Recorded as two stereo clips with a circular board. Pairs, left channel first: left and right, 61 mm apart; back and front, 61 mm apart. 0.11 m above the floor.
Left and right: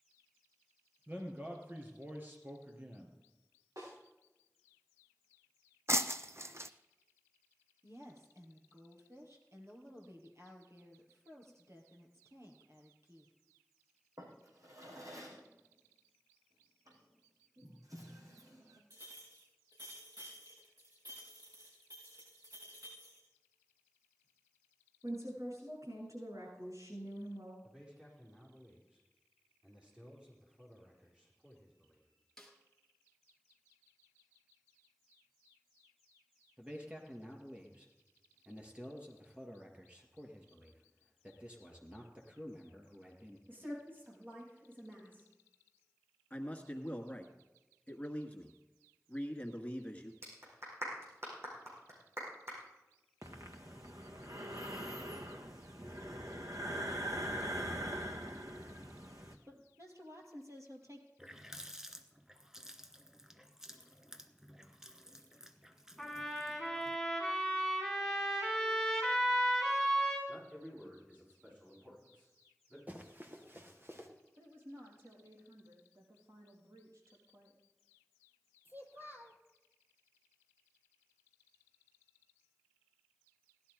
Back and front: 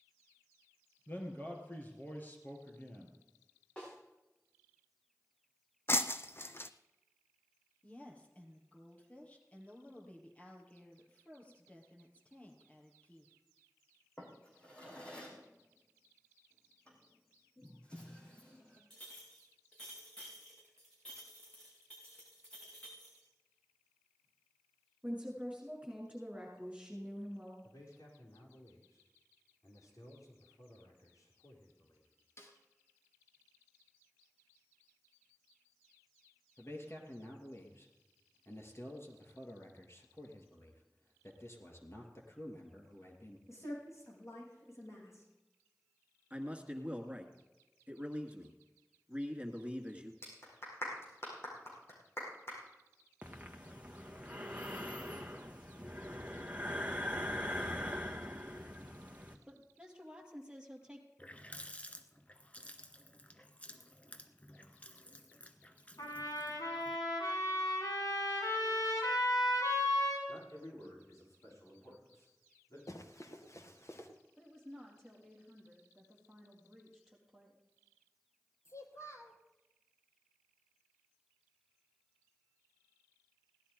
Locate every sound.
1.1 s a man speaking: 135° right, 2.5 m
3.8 s a snare drum: 105° right, 8 m
5.9 s breaking glass: 130° right, 0.6 m
7.8 s a woman speaking: 115° right, 3 m
14.2 s a drawer: 105° right, 3.5 m
18.9 s a clink: 95° right, 7 m
25.0 s a woman speaking: 70° right, 7.5 m
27.6 s a man speaking: 165° right, 5 m
32.4 s a snare drum: 175° left, 2 m
36.6 s a man speaking: 155° right, 2.5 m
43.5 s a woman speaking: 145° right, 7.5 m
46.3 s a man speaking: 45° left, 1.6 m
50.2 s a clap: 130° right, 5.5 m
53.2 s breathing: 65° right, 1.4 m
59.5 s a woman speaking: 70° right, 2 m
61.2 s a running tap: 160° right, 1.0 m
66.0 s a trumpet: 175° right, 5 m
70.3 s a man speaking: 155° right, 9.5 m
72.9 s running footsteps: 155° right, 1.8 m; by 74.1 s 135° right, 2.5 m
74.4 s a woman speaking: 85° right, 4 m
78.7 s a child speaking: 145° right, 2.0 m